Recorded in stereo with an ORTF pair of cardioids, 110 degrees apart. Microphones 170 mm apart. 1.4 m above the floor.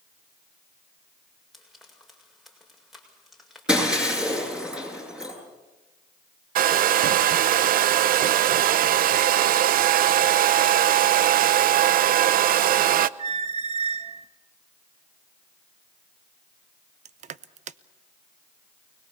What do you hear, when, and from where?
1.5 s frying: straight ahead, 7 m
3.7 s breaking glass: 5° right, 9.5 m
6.5 s a hair dryer: 60° right, 0.7 m
13.2 s a squeak: 40° right, 1.2 m
17.1 s crushing: 45° right, 0.8 m